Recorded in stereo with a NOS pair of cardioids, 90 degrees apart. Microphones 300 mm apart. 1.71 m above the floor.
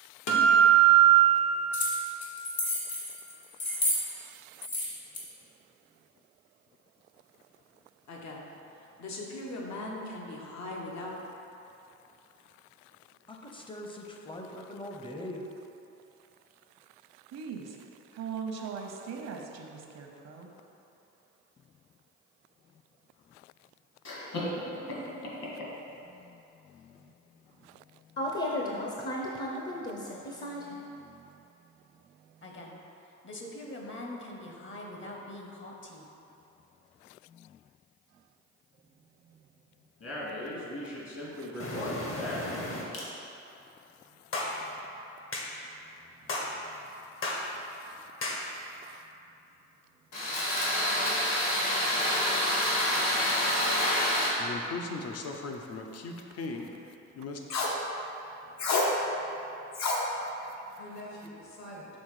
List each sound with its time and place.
0.3 s a guitar: 65° left, 1.3 m
1.7 s keys jangling: 55° left, 1.9 m
8.1 s a woman speaking: 70° left, 1.1 m
13.3 s a man speaking: 15° left, 0.7 m
17.3 s a woman speaking: 60° right, 0.9 m
24.1 s laughter: 60° left, 2 m
28.2 s a woman speaking: 40° left, 0.9 m
32.4 s a woman speaking: 40° left, 1.0 m
40.0 s a man speaking: 55° left, 2 m
41.6 s a hiss: 45° left, 1.1 m
42.9 s dripping: 55° left, 1.9 m
44.3 s a clap: 45° left, 1.0 m
50.1 s sawing: 70° left, 1.8 m
54.4 s a man speaking: 55° left, 0.7 m
57.5 s tape being pulled: 65° left, 1.0 m
60.8 s a woman speaking: 65° left, 1.7 m